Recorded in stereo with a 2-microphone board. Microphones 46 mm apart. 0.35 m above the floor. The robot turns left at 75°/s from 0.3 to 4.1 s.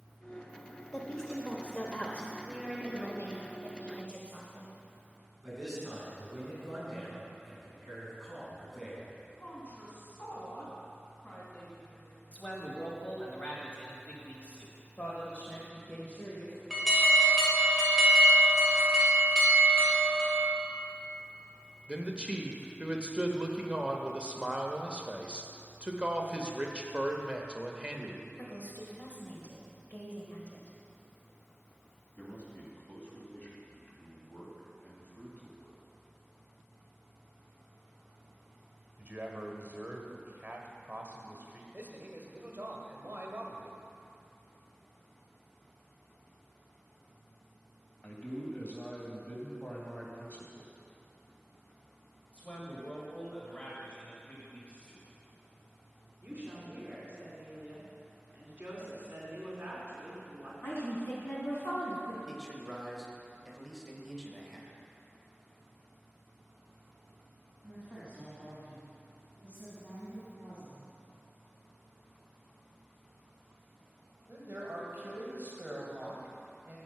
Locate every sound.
0.9 s a woman speaking: 5° left (ahead or behind), 1.0 m; by 2.3 s 20° left (ahead or behind), 1.0 m
2.5 s a woman speaking: 155° left, 2.0 m; by 4.8 s 30° left, 2.0 m
5.4 s a man speaking: 5° left (ahead or behind), 4 m
9.4 s a woman speaking: 50° left (ahead or behind), 3 m
12.3 s a man speaking: 40° left (ahead or behind), 1.8 m
15.0 s a woman speaking: 40° left (ahead or behind), 1.7 m
16.7 s an alarm: 5° left (ahead or behind), 1.8 m
21.9 s a man speaking: 25° right (ahead or behind), 0.8 m
28.4 s a woman speaking: 40° left (ahead or behind), 1.6 m
32.2 s a man speaking: 45° left (ahead or behind), 2.5 m
39.0 s a man speaking: 40° right (ahead or behind), 1.2 m
41.7 s a man speaking: 45° right (ahead or behind), 1.3 m
48.0 s a man speaking: 40° left (ahead or behind), 1.9 m
52.3 s a man speaking: 30° left (ahead or behind), 1.8 m
56.2 s a woman speaking: 30° right (ahead or behind), 3 m
60.6 s a woman speaking: 65° left (ahead or behind), 3.5 m
62.3 s a man speaking: 10° left (ahead or behind), 1.7 m
67.6 s a woman speaking: 20° right (ahead or behind), 2.5 m
74.3 s a man speaking: 40° right (ahead or behind), 2 m